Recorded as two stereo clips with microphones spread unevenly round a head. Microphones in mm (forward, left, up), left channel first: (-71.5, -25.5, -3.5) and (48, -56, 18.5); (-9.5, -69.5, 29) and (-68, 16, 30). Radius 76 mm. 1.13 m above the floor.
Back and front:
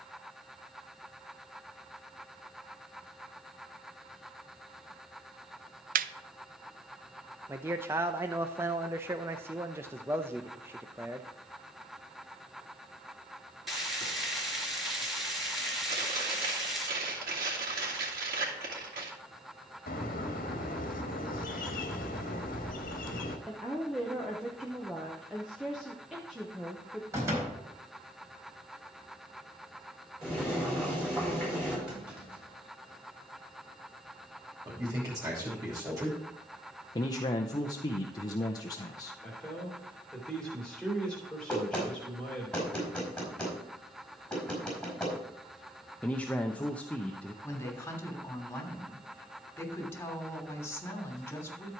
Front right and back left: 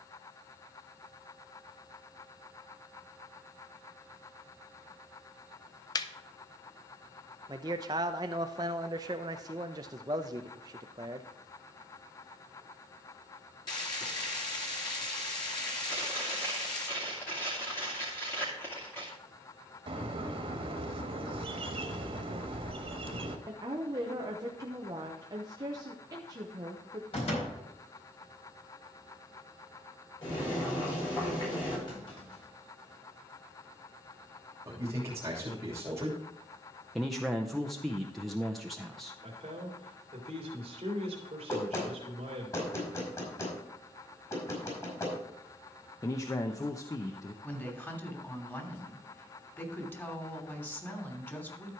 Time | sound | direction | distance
6.0 | laughter | 5° right | 0.6 m
7.5 | a man speaking | 65° left | 0.5 m
13.7 | frying | 100° right | 4 m
15.9 | chewing | 20° left | 2.5 m
19.9 | a bird | 150° left | 1.4 m
23.5 | a woman speaking | 80° left | 0.9 m
27.1 | a door slam | 80° right | 4.5 m
30.2 | boiling | 95° right | 6 m
31.9 | a clunk | 95° right | 6 m
34.6 | a man speaking | 55° left | 3 m
37.0 | a man speaking | 145° right | 0.7 m
39.2 | a man speaking | 80° left | 2.5 m
41.5 | knocking | 110° right | 4.5 m
46.0 | a man speaking | 115° right | 0.7 m
47.4 | a woman speaking | 125° right | 3 m